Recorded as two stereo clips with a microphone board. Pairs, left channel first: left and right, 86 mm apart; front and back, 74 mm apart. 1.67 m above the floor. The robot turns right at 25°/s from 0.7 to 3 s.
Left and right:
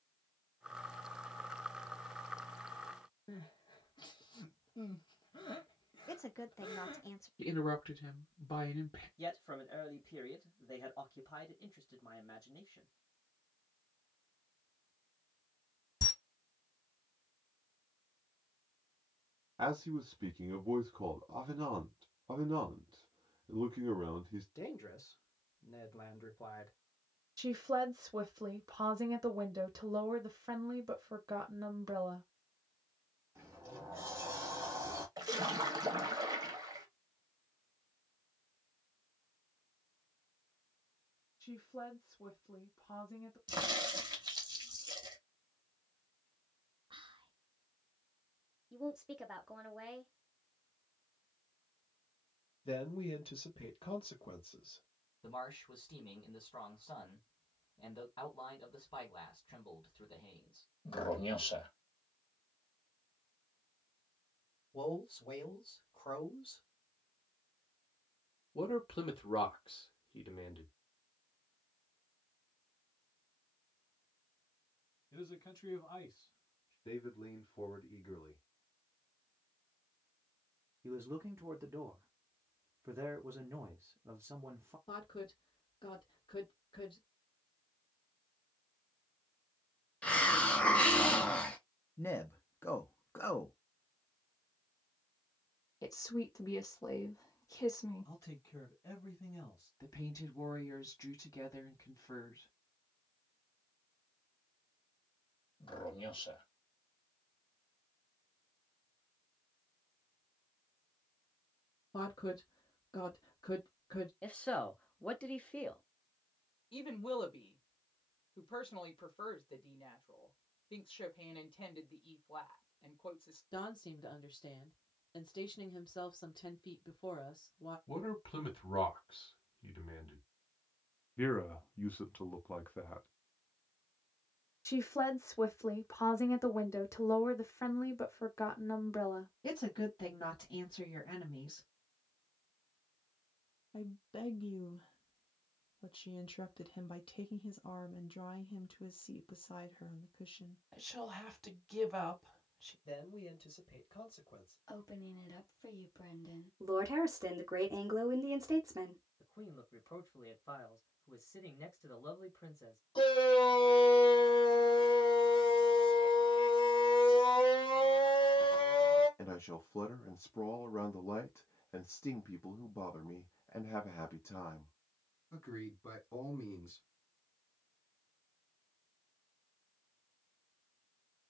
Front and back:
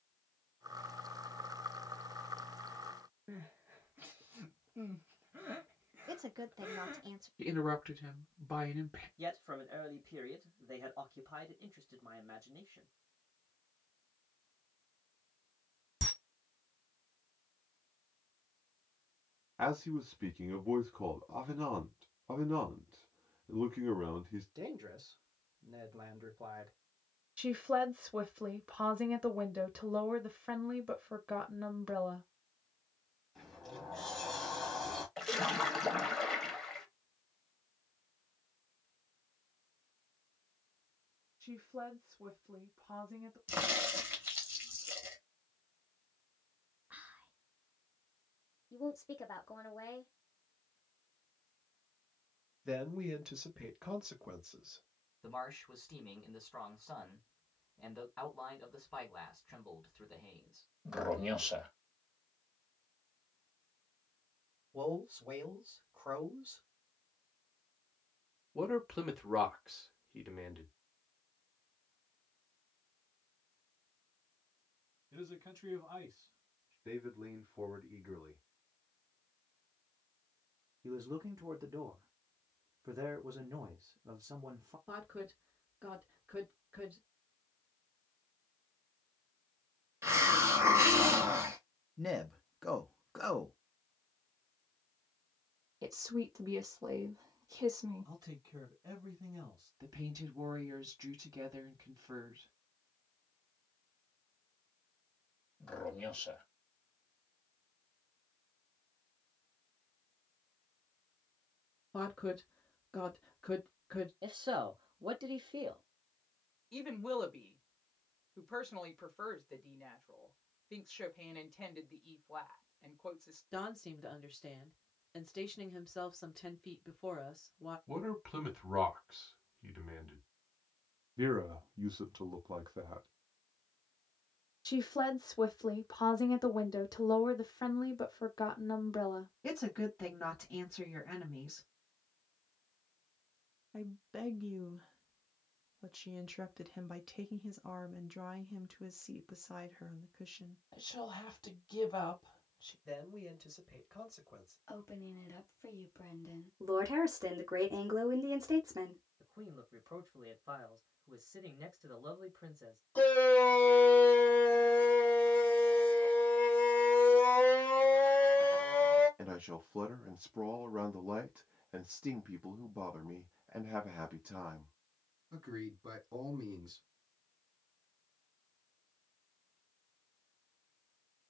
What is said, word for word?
It's a good thing not to answer. He interrupted him by an imp- Yet from an early period they had occupied and interested my imagination. As he was speaking, a voice called, "Avenant! Avenant!" and looking around, he... "Dangerous?" Ned Land replied. She fled swiftly, pausing at the window to lower the friendly but forgotten umbrella. She fled swiftly, pausing at the... You won't speak about going away? Then we anticipate consequences. The marsh was steaming in the strong sun, and the outline of the spyglass trembled through the haze. Roñosa. Wolves, whales, crows? What are Plymouth Rocks? He demanded. It is a country of ice. David leaned forward eagerly. He was looking toward the door, for there was a noise of someone... Fa- God could, God could, could... Neb, go, go! It's sweet to be a slave. Kiss me. I'll take care of everything else. The painted warriors drew together and conferred. Roñosa. God could, God could, could... If so, what did he feel? Even Willoughby, who personally prefers the D natural, thinks Chopin intended the E flat, and quotes his... Don seemed to understand, and stationing himself some ten feet before us, what... What are Plymouth Rocks? He demanded. Vera used it to look like that. She fled swiftly, pausing at the window to lower the friendly but forgotten umbrella. It's a good thing not to answer your enemies. I beg you. But she interrupted him by taking his arm and drawing him to a seat beside her on the cushion. I shall have to give up. She... Then we anticipate consequences. Opening it up for you, Brendan. Lord Harriston, the great Anglo-Indian statesman. The Queen looked reproachfully at Files, who was sitting next to the lovely princess. And I shall flutter and sprawl around the light and sting people who bother me and have a happy time. Agreed, by all means.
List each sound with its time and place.
3.3 s crying: 115° left, 0.7 m
6.1 s a woman speaking: 145° left, 0.6 m
7.4 s a woman speaking: 85° left, 1.0 m
9.2 s a man speaking: 140° left, 1.7 m
16.0 s a camera shutter: 95° left, 2 m
19.6 s a man speaking: 105° right, 0.8 m
24.6 s a man speaking: 145° left, 1.0 m
27.4 s a woman speaking: 115° right, 0.7 m
33.4 s a sliding door: 85° right, 1.1 m
35.2 s a splash: 85° right, 0.7 m
41.4 s a woman speaking: 135° left, 0.9 m
43.5 s a crack: 120° right, 0.8 m
46.9 s whispering: 110° right, 0.6 m
48.7 s a woman speaking: 10° right, 0.7 m
52.6 s a man speaking: 95° left, 1.0 m
55.2 s a man speaking: 80° left, 1.6 m
60.9 s a man speaking: 95° left, 1.0 m
64.7 s a man speaking: 105° left, 1.5 m
68.5 s a man speaking: 90° left, 1.2 m
75.1 s a man speaking: 135° left, 1.7 m
76.8 s a man speaking: 110° left, 1.5 m
80.8 s a man speaking: 145° right, 0.7 m
84.9 s a woman speaking: 110° left, 1.4 m
90.0 s a hiss: 155° left, 0.6 m
92.0 s a man speaking: 90° left, 0.6 m
95.8 s a woman speaking: 140° left, 1.1 m
98.0 s a man speaking: 140° left, 1.7 m
99.8 s a woman speaking: 140° left, 1.7 m
105.6 s a man speaking: 75° left, 1.3 m
111.9 s a woman speaking: 80° left, 0.8 m
114.2 s a man speaking: 165° left, 0.6 m
116.7 s a woman speaking: 85° left, 1.1 m
123.5 s a woman speaking: 85° left, 1.0 m
127.9 s a man speaking: 95° left, 1.6 m
131.2 s a man speaking: 160° left, 0.5 m
134.7 s a woman speaking: 30° left, 0.6 m
139.4 s a woman speaking: 70° left, 1.3 m
143.7 s a woman speaking: 95° left, 0.6 m
150.7 s a woman speaking: straight ahead, 1.0 m
152.8 s a man speaking: 90° left, 1.5 m
154.7 s a woman speaking: 50° left, 1.0 m
156.6 s a woman speaking: 140° right, 0.7 m
159.2 s a man speaking: 145° left, 1.7 m
162.9 s a shout: 70° left, 1.0 m
169.2 s a man speaking: 120° left, 0.6 m
175.3 s a man speaking: 150° left, 1.5 m